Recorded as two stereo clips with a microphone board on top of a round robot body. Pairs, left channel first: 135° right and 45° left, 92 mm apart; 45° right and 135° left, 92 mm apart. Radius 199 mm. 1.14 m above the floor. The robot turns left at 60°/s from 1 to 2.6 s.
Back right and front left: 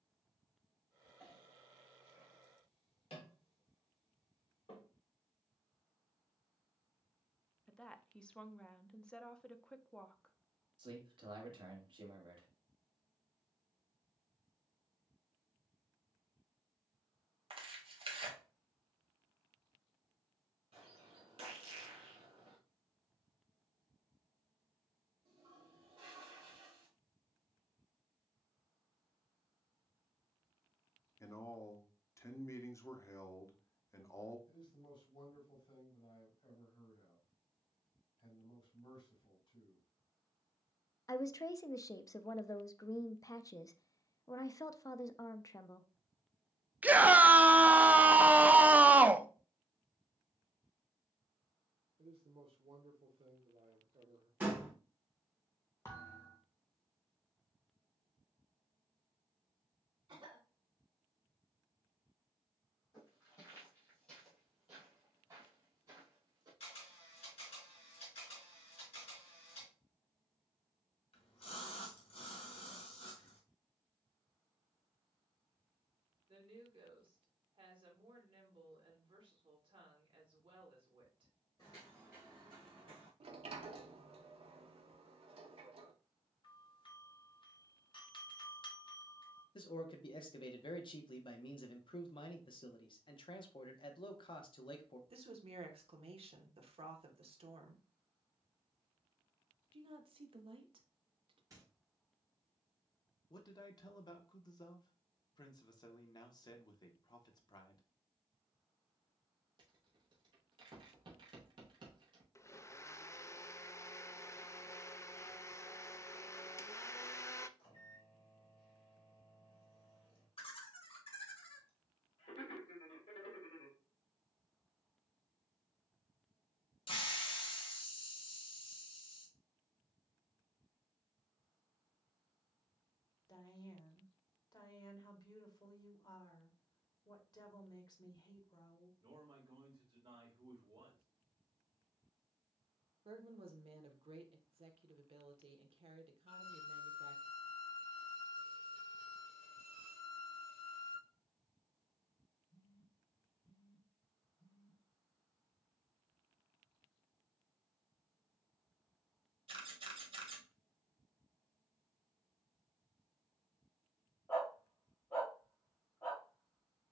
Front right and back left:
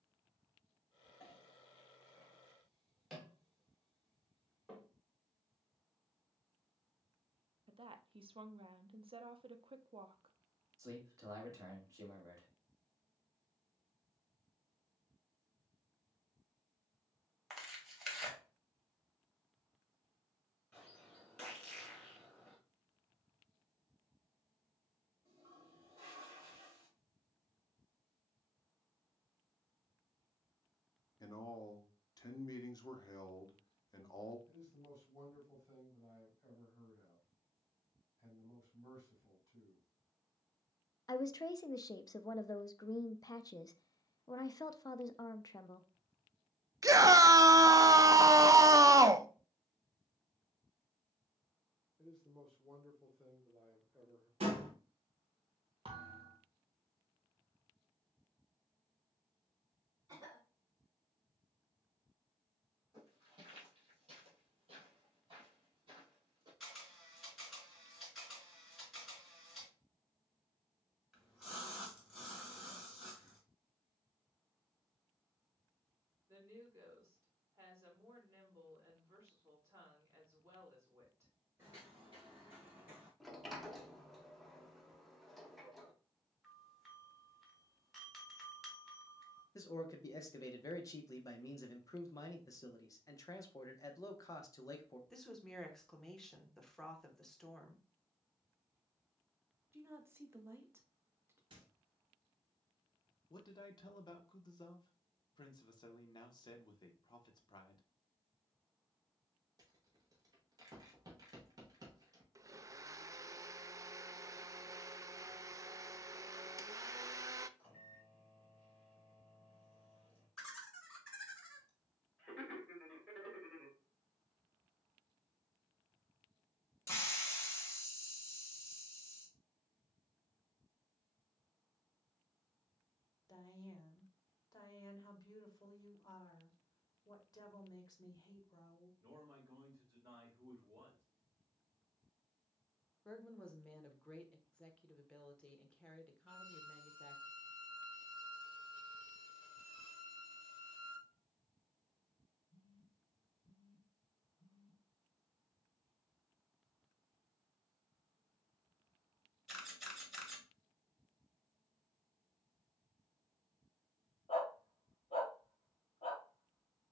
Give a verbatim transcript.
At that he swung round and set off at a quick walk. "Sleep till I return," she murmured. In all, ten meetings were held, and all... It is the most wonderful thing that I have ever heard of, and the most merciful, too. I was tracing the shapes of one of those green patches when I felt Father's arm tremble. Go! It is the most wonderful thing that I have ever heard. The new ghost has a more nimble and versatile tongue as well as wit. This ore could be excavated very cheaply by means of improved mining facilities and transported at low cost to Lakeport. This was mere exclamation, the froth of the storm. Do you not see the light? What did I tell about Kutuzov? Prince Vasily now said with a prophet's pride. Diane, Diane, how beautiful you are. What devil makes me hate Raoul? Nor am I going to deny who it was. Bergman was a man of great executive ability and carried economy of manufacture.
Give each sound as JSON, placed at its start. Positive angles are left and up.
{"t": 1.2, "sound": "a clink", "azimuth_deg": -55, "distance_m": 1.3}
{"t": 7.7, "sound": "a woman speaking", "azimuth_deg": 145, "distance_m": 0.6}
{"t": 10.8, "sound": "a man speaking", "azimuth_deg": 75, "distance_m": 1.5}
{"t": 17.5, "sound": "tearing paper", "azimuth_deg": 45, "distance_m": 1.6}
{"t": 20.7, "sound": "a bird", "azimuth_deg": 35, "distance_m": 1.7}
{"t": 25.2, "sound": "a toilet flushing", "azimuth_deg": 75, "distance_m": 1.9}
{"t": 31.2, "sound": "a man speaking", "azimuth_deg": -85, "distance_m": 0.9}
{"t": 34.5, "sound": "a man speaking", "azimuth_deg": -110, "distance_m": 3.0}
{"t": 41.1, "sound": "a woman speaking", "azimuth_deg": -90, "distance_m": 0.6}
{"t": 46.8, "sound": "a scream", "azimuth_deg": 110, "distance_m": 0.6}
{"t": 52.0, "sound": "a man speaking", "azimuth_deg": 35, "distance_m": 0.9}
{"t": 54.4, "sound": "a door slam", "azimuth_deg": 120, "distance_m": 0.9}
{"t": 55.9, "sound": "a thud", "azimuth_deg": 165, "distance_m": 0.9}
{"t": 60.1, "sound": "a cough", "azimuth_deg": 85, "distance_m": 2.5}
{"t": 62.9, "sound": "footsteps", "azimuth_deg": -165, "distance_m": 1.4}
{"t": 66.6, "sound": "a camera shutter", "azimuth_deg": -130, "distance_m": 3.0}
{"t": 71.1, "sound": "a splash", "azimuth_deg": -140, "distance_m": 1.9}
{"t": 76.3, "sound": "a woman speaking", "azimuth_deg": 75, "distance_m": 2.0}
{"t": 81.6, "sound": "footsteps", "azimuth_deg": -160, "distance_m": 1.3}
{"t": 83.2, "sound": "a sliding door", "azimuth_deg": 45, "distance_m": 0.8}
{"t": 86.4, "sound": "a doorbell", "azimuth_deg": -135, "distance_m": 1.7}
{"t": 89.5, "sound": "a man speaking", "azimuth_deg": -100, "distance_m": 0.7}
{"t": 95.1, "sound": "a woman speaking", "azimuth_deg": 40, "distance_m": 0.9}
{"t": 99.7, "sound": "a woman speaking", "azimuth_deg": 70, "distance_m": 0.8}
{"t": 101.5, "sound": "a squeak", "azimuth_deg": 100, "distance_m": 1.0}
{"t": 103.3, "sound": "a man speaking", "azimuth_deg": -90, "distance_m": 0.8}
{"t": 109.6, "sound": "a rattle", "azimuth_deg": 80, "distance_m": 0.8}
{"t": 112.3, "sound": "a blender", "azimuth_deg": 175, "distance_m": 0.5}
{"t": 117.6, "sound": "a microwave", "azimuth_deg": -120, "distance_m": 3.0}
{"t": 120.4, "sound": "laughter", "azimuth_deg": -130, "distance_m": 2.0}
{"t": 126.9, "sound": "a hiss", "azimuth_deg": -110, "distance_m": 1.2}
{"t": 133.3, "sound": "a woman speaking", "azimuth_deg": -95, "distance_m": 1.3}
{"t": 139.0, "sound": "a man speaking", "azimuth_deg": 80, "distance_m": 2.0}
{"t": 143.1, "sound": "a woman speaking", "azimuth_deg": 35, "distance_m": 0.8}
{"t": 146.3, "sound": "a violin", "azimuth_deg": -135, "distance_m": 1.8}
{"t": 152.5, "sound": "a phone buzzing", "azimuth_deg": -80, "distance_m": 1.4}
{"t": 159.5, "sound": "a camera shutter", "azimuth_deg": 45, "distance_m": 1.5}
{"t": 164.3, "sound": "a dog barking", "azimuth_deg": -70, "distance_m": 1.0}